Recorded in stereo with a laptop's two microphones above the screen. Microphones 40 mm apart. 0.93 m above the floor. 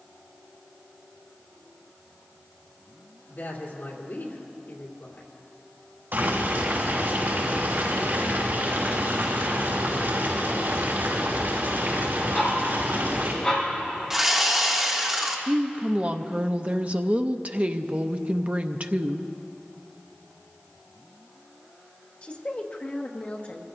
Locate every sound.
3.3 s a woman speaking: 55° left (ahead or behind), 2.5 m
6.1 s boiling: 80° right, 6 m
12.3 s ticking: 10° left (ahead or behind), 4.5 m
14.1 s sawing: 20° right (ahead or behind), 1.3 m
15.5 s a woman speaking: 40° right (ahead or behind), 0.5 m
22.2 s a woman speaking: 30° left (ahead or behind), 1.1 m